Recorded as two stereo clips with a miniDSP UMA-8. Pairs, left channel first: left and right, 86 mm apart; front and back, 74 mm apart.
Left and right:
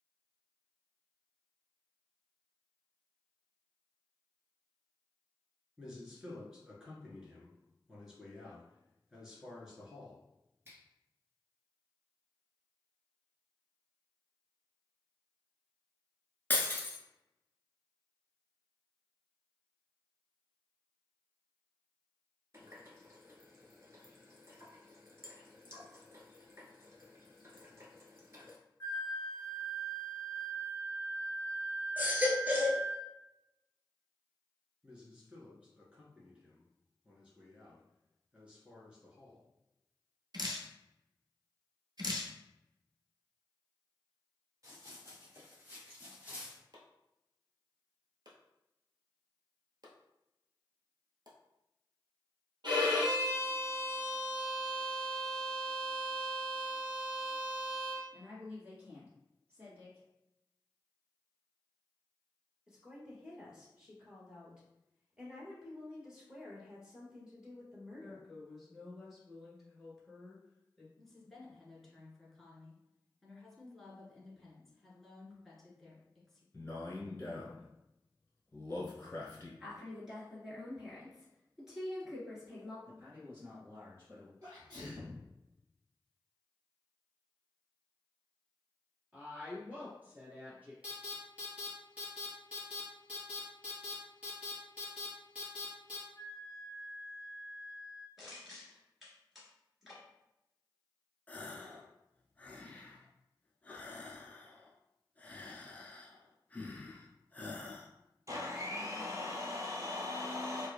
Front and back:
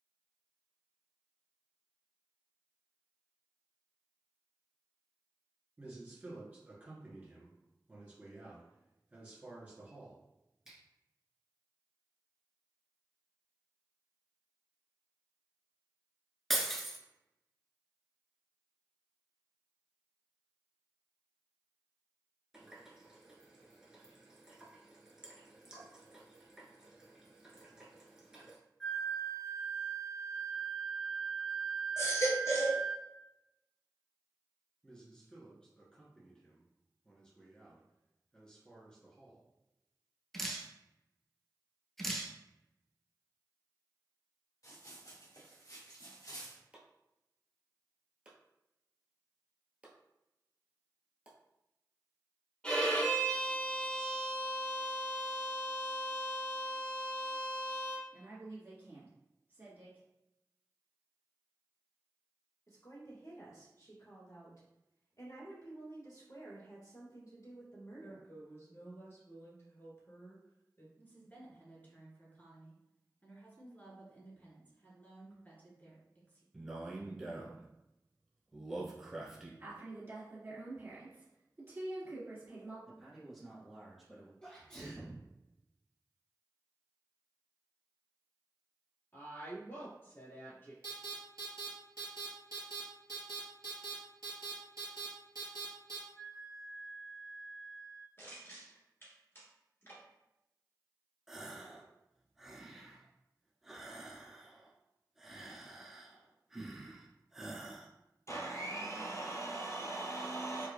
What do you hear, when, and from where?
5.8 s a man speaking: 165° right, 1.1 m
10.7 s a finger snap: 100° right, 1.5 m
16.5 s breaking glass: 85° left, 0.6 m
22.5 s a running tap: 105° right, 1.0 m
28.8 s a flute: 75° left, 0.6 m
32.0 s a baby crying: 30° right, 0.8 m
34.8 s a man speaking: 45° right, 1.1 m
40.3 s dripping: 85° right, 0.8 m
44.6 s running footsteps: 40° right, 1.8 m; by 46.6 s 15° right, 2.5 m
46.7 s chopping: 110° right, 1.0 m
52.6 s a violin: 75° right, 1.0 m
58.1 s a woman speaking: 140° right, 1.7 m
62.7 s a woman speaking: 10° right, 1.8 m
68.0 s a woman speaking: 5° left, 1.8 m
71.0 s a woman speaking: 5° left, 1.2 m
76.5 s a man speaking: 110° left, 1.1 m
79.6 s a woman speaking: 170° right, 1.8 m
82.9 s a man speaking: 95° right, 1.3 m
84.4 s a sneeze: 70° right, 1.4 m
89.1 s a woman speaking: 30° right, 2.0 m
90.8 s an alarm: 160° right, 1.3 m
96.2 s a flute: 65° left, 0.7 m
98.2 s crushing: 5° right, 1.9 m
101.3 s a gasp: 110° left, 0.6 m
108.3 s a blender: 45° right, 0.8 m